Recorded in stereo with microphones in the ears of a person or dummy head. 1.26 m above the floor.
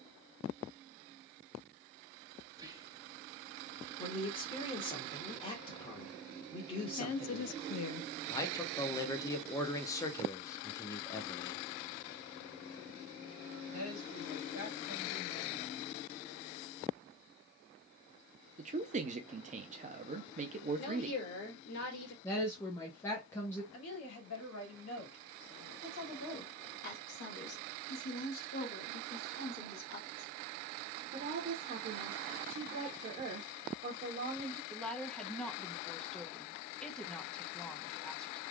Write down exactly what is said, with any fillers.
When we experience something, we act upon it. We do something. Hence it is clear. I took the liberty of ordering circulars, continued Everly. The true things it contains, however, make it worth no reading. Hearer, not even. That is where my fat comes in. Amelia had better write a note. What's on the note? asked Sellers, as he lounged forward with his hands in his pockets. But all this happiness, too bright for Earth, or for long. The ladder had not been forced open. It did not take long to ascertain.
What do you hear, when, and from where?
2.5 s whispering: 20° right (ahead or behind), 0.6 m
4.0 s a man speaking: 20° left (ahead or behind), 1.5 m
7.0 s a woman speaking: 75° left (ahead or behind), 0.6 m
8.3 s a man speaking: 20° left (ahead or behind), 0.8 m
13.7 s a woman speaking: 85° left, 2.5 m
18.6 s a man speaking: 40° right (ahead or behind), 0.7 m
20.8 s a woman speaking: 75° left (ahead or behind), 2.0 m
22.2 s a woman speaking: 15° left (ahead or behind), 0.7 m
23.7 s a woman speaking: 80° left, 2.5 m
25.8 s a woman speaking: 70° left (ahead or behind), 2 m
31.1 s a woman speaking: 45° right (ahead or behind), 0.9 m
34.7 s a woman speaking: 5° left (ahead or behind), 0.7 m